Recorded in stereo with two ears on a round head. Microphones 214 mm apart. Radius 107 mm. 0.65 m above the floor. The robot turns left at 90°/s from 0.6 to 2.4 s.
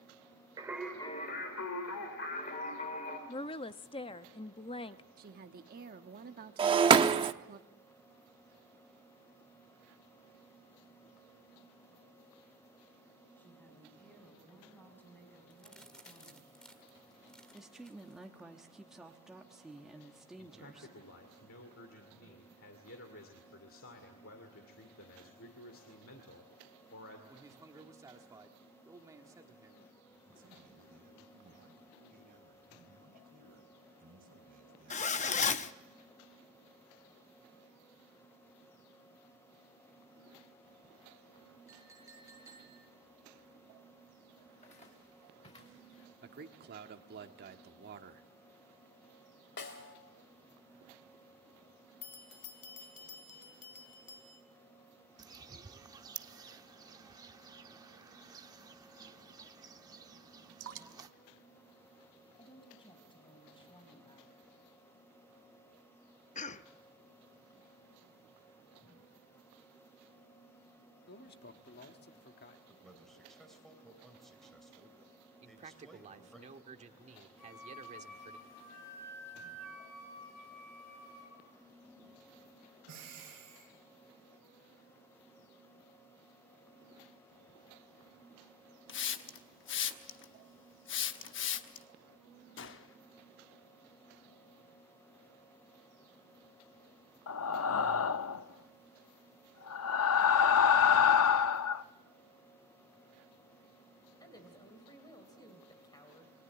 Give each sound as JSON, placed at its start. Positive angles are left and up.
{"t": 0.6, "sound": "singing", "azimuth_deg": -160, "distance_m": 3.0}
{"t": 3.3, "sound": "a woman speaking", "side_deg": 20, "distance_m": 0.5}
{"t": 5.2, "sound": "a woman speaking", "side_deg": -40, "distance_m": 1.1}
{"t": 6.6, "sound": "breaking glass", "side_deg": -20, "distance_m": 0.7}
{"t": 13.4, "sound": "a woman speaking", "side_deg": 10, "distance_m": 6.0}
{"t": 15.5, "sound": "a crack", "side_deg": 5, "distance_m": 1.5}
{"t": 17.5, "sound": "a woman speaking", "side_deg": -5, "distance_m": 1.2}
{"t": 20.4, "sound": "a man speaking", "side_deg": 60, "distance_m": 2.0}
{"t": 27.3, "sound": "a man speaking", "side_deg": -15, "distance_m": 1.5}
{"t": 30.3, "sound": "a man speaking", "side_deg": -35, "distance_m": 5.0}
{"t": 34.9, "sound": "a zipper", "side_deg": 30, "distance_m": 0.6}
{"t": 41.7, "sound": "a clink", "side_deg": -10, "distance_m": 9.5}
{"t": 44.5, "sound": "footsteps", "side_deg": 30, "distance_m": 4.5}
{"t": 46.2, "sound": "a man speaking", "side_deg": -40, "distance_m": 1.3}
{"t": 49.6, "sound": "a snare drum", "side_deg": 50, "distance_m": 2.5}
{"t": 52.0, "sound": "a bell", "side_deg": 65, "distance_m": 1.4}
{"t": 55.2, "sound": "a bird", "side_deg": -15, "distance_m": 0.6}
{"t": 60.6, "sound": "dripping", "side_deg": -55, "distance_m": 1.8}
{"t": 62.4, "sound": "a woman speaking", "side_deg": 20, "distance_m": 4.0}
{"t": 66.3, "sound": "a cough", "side_deg": 30, "distance_m": 0.7}
{"t": 71.1, "sound": "a man speaking", "side_deg": 45, "distance_m": 1.3}
{"t": 72.7, "sound": "a man speaking", "side_deg": 0, "distance_m": 3.0}
{"t": 75.4, "sound": "a man speaking", "side_deg": -30, "distance_m": 1.4}
{"t": 77.4, "sound": "a flute", "side_deg": 85, "distance_m": 10.0}
{"t": 82.9, "sound": "breathing", "side_deg": -75, "distance_m": 8.0}
{"t": 88.9, "sound": "a hiss", "side_deg": 50, "distance_m": 1.0}
{"t": 92.6, "sound": "a gunshot", "side_deg": 50, "distance_m": 0.8}
{"t": 97.3, "sound": "breathing", "side_deg": 60, "distance_m": 0.5}
{"t": 104.2, "sound": "a woman speaking", "side_deg": 20, "distance_m": 2.5}